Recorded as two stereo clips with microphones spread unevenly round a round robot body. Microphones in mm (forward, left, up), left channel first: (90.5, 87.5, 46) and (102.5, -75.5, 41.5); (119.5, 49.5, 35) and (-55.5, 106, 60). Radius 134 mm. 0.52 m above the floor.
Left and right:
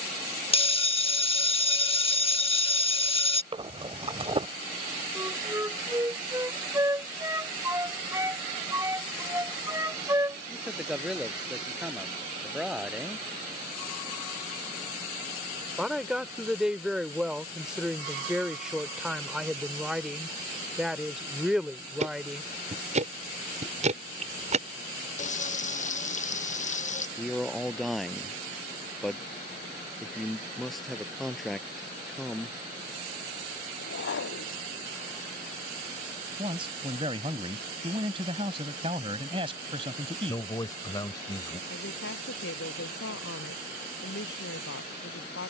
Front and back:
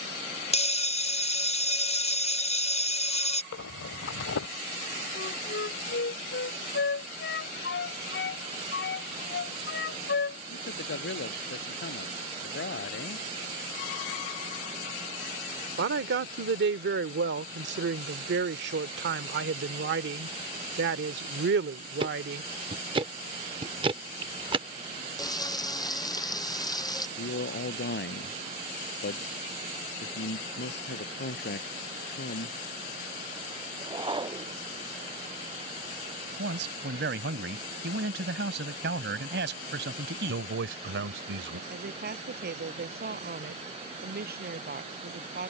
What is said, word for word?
Look at the gorilla doesn't come abroad, eh? But I got through the day very well, considering the very short time I have been riding. That is, really riding. We are all dying, but if you must have a contract, come. Once, when very hungry, he went into the house of a cowherd and asked for something to eat. No voice pronounced these words. As he passed the table, they saw on it a missionary box with a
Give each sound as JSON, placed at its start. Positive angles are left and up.
{"t": 0.5, "sound": "a bell", "azimuth_deg": 35}
{"t": 3.5, "sound": "breathing", "azimuth_deg": -25}
{"t": 5.2, "sound": "a flute", "azimuth_deg": -15}
{"t": 10.5, "sound": "a man speaking", "azimuth_deg": 0}
{"t": 15.8, "sound": "a woman speaking", "azimuth_deg": -175}
{"t": 22.0, "sound": "ticking", "azimuth_deg": -130}
{"t": 25.2, "sound": "frying", "azimuth_deg": 50}
{"t": 27.2, "sound": "a man speaking", "azimuth_deg": 5}
{"t": 33.8, "sound": "a whoosh", "azimuth_deg": 100}
{"t": 36.4, "sound": "a man speaking", "azimuth_deg": -155}
{"t": 40.3, "sound": "a man speaking", "azimuth_deg": 165}
{"t": 41.7, "sound": "a woman speaking", "azimuth_deg": 130}